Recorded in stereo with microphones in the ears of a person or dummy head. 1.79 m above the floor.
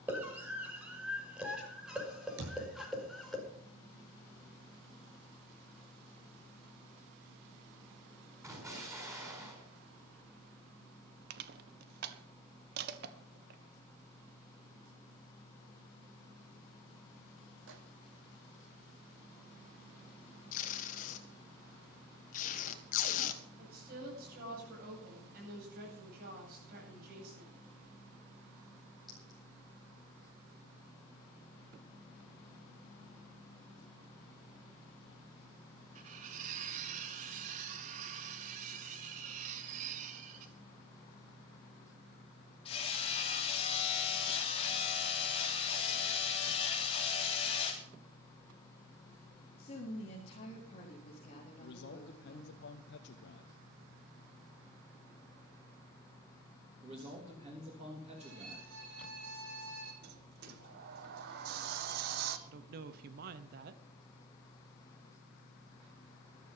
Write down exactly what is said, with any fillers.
Still its jaws were open, and those dreadful jaws threatened Jason. Soon the entire party was gathered on the result depends upon Petrograd. The result depends upon Petrograd. I don't know if you mind that.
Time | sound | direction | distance
0.1 | a scream | 15° right (ahead or behind) | 6.5 m
2.4 | a thud | 80° right | 8.5 m
8.4 | an explosion | 15° right (ahead or behind) | 5.5 m
11.3 | crushing | 65° right (ahead or behind) | 1.4 m
17.7 | a microwave | 75° right (ahead or behind) | 2.5 m
20.5 | tape being pulled | 50° left (ahead or behind) | 1.9 m
23.6 | a woman speaking | 60° right (ahead or behind) | 9 m
29.1 | a clink | 5° right (ahead or behind) | 5.5 m
36.0 | cutlery clinking | 45° right (ahead or behind) | 1.7 m
42.6 | hammering | 35° left (ahead or behind) | 3.5 m
49.6 | a woman speaking | 35° left (ahead or behind) | 4.5 m
51.6 | a man speaking | 65° left (ahead or behind) | 1.2 m
56.8 | a man speaking | 30° right (ahead or behind) | 3 m
58.2 | a violin | 75° right (ahead or behind) | 9 m
60.0 | a sliding door | 60° right (ahead or behind) | 1.4 m
62.5 | a woman speaking | 60° right (ahead or behind) | 1.0 m